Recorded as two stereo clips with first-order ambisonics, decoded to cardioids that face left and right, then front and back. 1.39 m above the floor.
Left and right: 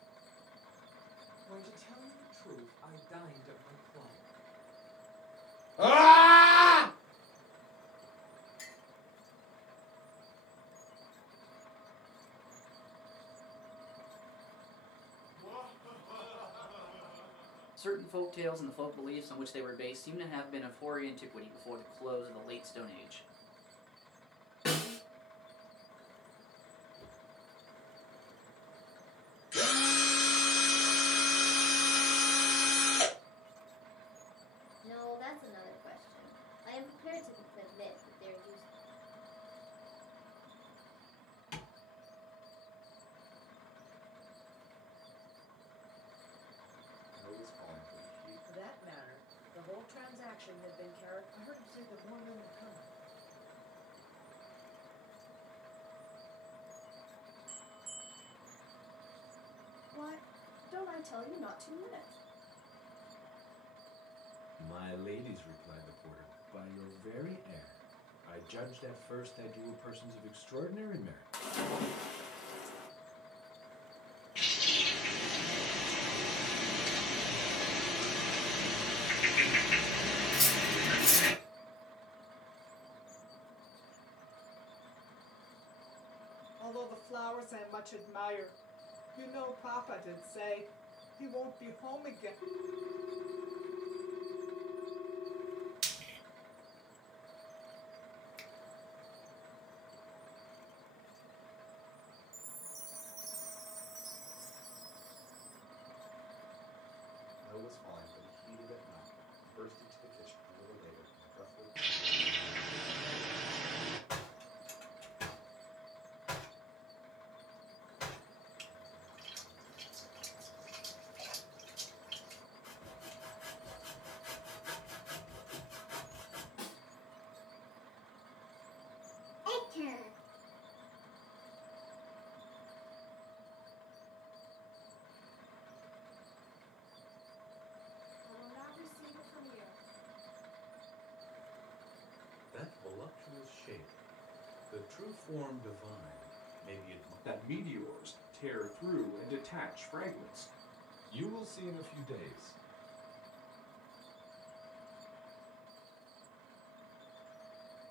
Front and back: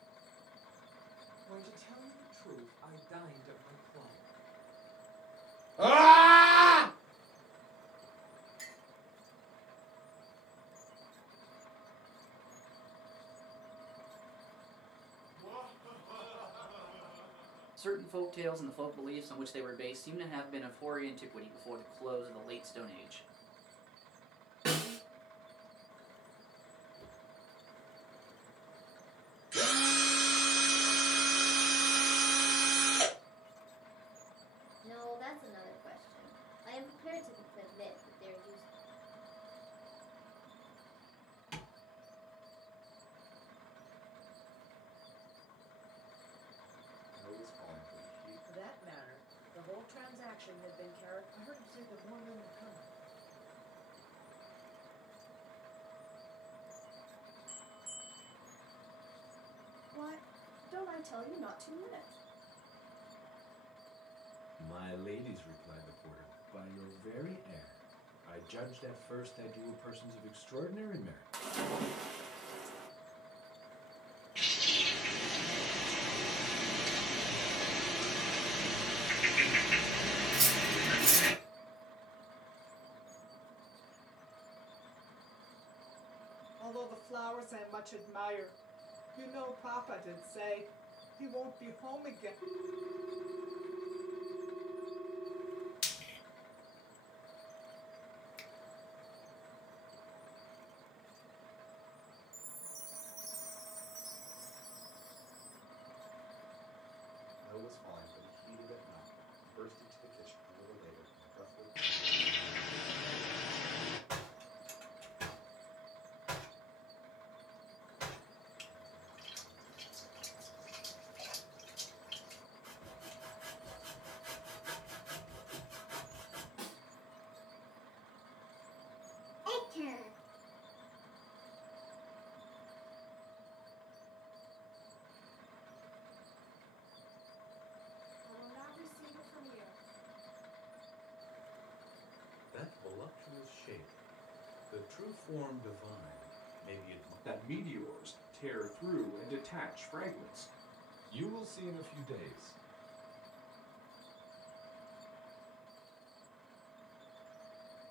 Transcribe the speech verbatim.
Well, to tell you the truth, I dined at my club. Ah! Certain folk tales and the folk beliefs on which they were based seem to have been of hoary antiquity before the close of the late Stone Age. No, that's another question. I am prepared to admit that they are used. For that matter, the whole transaction had been carried. I heard you say that more men were coming. Why, don't I tell you not two minutes? My ladies, replied the porter, by your very air, I judged at first that you were persons of extraordinary merit. Although the flowers I much admire, you know Papa did say he won't be home again. No was fine, but he heeded it not. Burst into the kitchen a little later, roughly. That voluptuous shape, the true form divine, may be admired. That meteors tear through and detach fragments. You will see in a few days.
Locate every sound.
1.5 s a woman speaking: straight behind, 0.9 m
5.8 s a scream: 115° left, 1.8 m
8.6 s a clink: 90° left, 1.5 m
15.3 s laughter: 145° left, 1.5 m
17.8 s a man speaking: 125° left, 0.7 m
24.6 s a snare drum: 155° left, 1.8 m
27.0 s a cupboard door: 120° left, 1.0 m
29.5 s a drill: 125° left, 1.3 m
34.8 s a woman speaking: 90° left, 0.8 m
41.5 s tapping: 115° left, 1.4 m
47.2 s a man speaking: 65° left, 0.9 m
48.5 s a woman speaking: 135° left, 1.1 m
51.3 s a man speaking: 115° left, 0.8 m
57.5 s a bell: 135° right, 0.5 m
59.9 s a woman speaking: 145° left, 1.2 m
64.6 s a man speaking: 80° left, 1.2 m
71.3 s a splash: 120° left, 0.7 m
74.3 s a bird: 95° left, 1.1 m
80.3 s cutlery clinking: 140° left, 1.1 m
86.6 s a woman speaking: 110° left, 1.3 m
92.4 s a ringtone: 85° left, 0.7 m
95.8 s frying: 45° right, 0.7 m
98.4 s a finger snap: 25° left, 0.7 m
102.3 s a chime: 130° right, 0.7 m
107.4 s a man speaking: 155° left, 1.2 m
111.8 s a bird: 25° right, 0.6 m
114.1 s a door slam: 140° left, 1.8 m
118.6 s a splash: 115° right, 1.3 m
122.6 s sawing: 135° left, 1.5 m
126.6 s a snare drum: 115° left, 1.8 m
129.4 s a child speaking: 95° left, 1.4 m
138.2 s a woman speaking: 145° left, 1.4 m
142.5 s a man speaking: 5° right, 0.7 m
147.2 s a man speaking: 100° left, 1.0 m
151.1 s a man speaking: 145° left, 2.0 m